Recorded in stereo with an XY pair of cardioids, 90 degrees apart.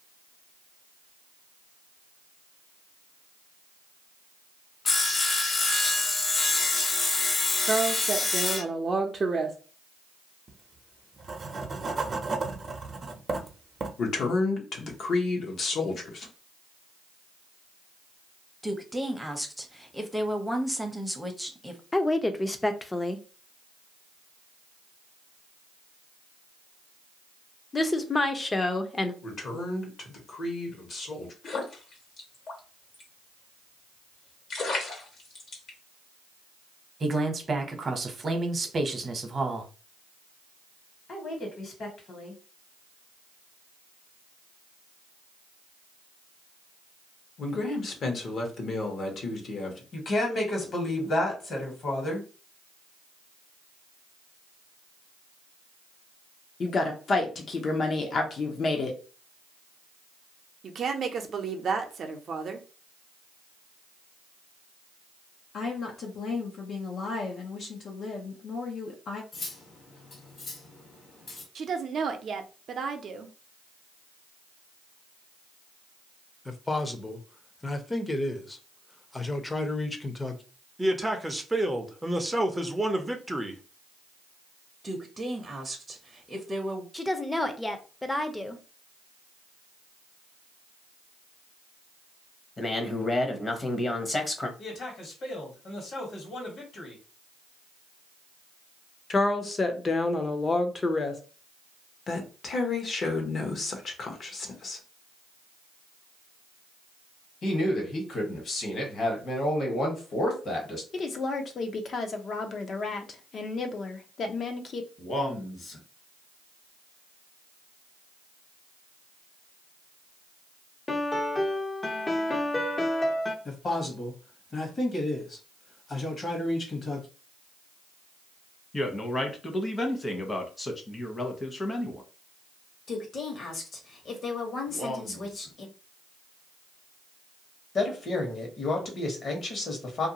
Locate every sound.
4.8 s sawing: 45° left, 0.6 m
7.6 s a woman speaking: 35° right, 0.5 m
10.5 s writing: 40° right, 0.7 m
14.0 s a man speaking: 65° left, 0.8 m
18.6 s a woman speaking: straight ahead, 0.7 m
21.9 s a woman speaking: 20° left, 0.5 m
27.7 s a woman speaking: 30° left, 0.6 m
29.2 s a man speaking: 60° left, 1.2 m
31.4 s a splash: 65° left, 1.3 m
37.0 s a man speaking: 40° right, 0.8 m
41.1 s a woman speaking: 55° left, 1.4 m
47.4 s a man speaking: 60° left, 1.0 m
49.9 s a woman speaking: 55° left, 1.4 m
56.6 s a woman speaking: 50° left, 0.7 m
60.6 s a woman speaking: 55° right, 0.6 m
65.5 s a woman speaking: 70° left, 0.6 m
69.3 s cutlery clinking: 60° left, 1.5 m
71.5 s a woman speaking: 60° right, 0.6 m
76.5 s a man speaking: 20° left, 0.6 m
80.8 s a man speaking: 10° right, 0.6 m
84.8 s a woman speaking: 20° right, 0.7 m
86.9 s a woman speaking: 15° left, 0.6 m
92.6 s a man speaking: 30° left, 0.9 m
94.6 s a man speaking: 60° left, 1.4 m
99.1 s a woman speaking: 35° left, 0.7 m
102.1 s a woman speaking: 55° left, 0.9 m
107.4 s a man speaking: 55° left, 1.4 m
110.9 s a woman speaking: 55° left, 0.6 m
115.0 s a man speaking: 55° left, 1.4 m
120.9 s a piano: 25° left, 0.6 m
123.5 s a man speaking: 45° left, 1.1 m
128.7 s a man speaking: 30° left, 0.9 m
132.9 s a woman speaking: 55° left, 1.1 m
134.7 s a man speaking: 50° left, 1.3 m
137.8 s a man speaking: 55° left, 1.1 m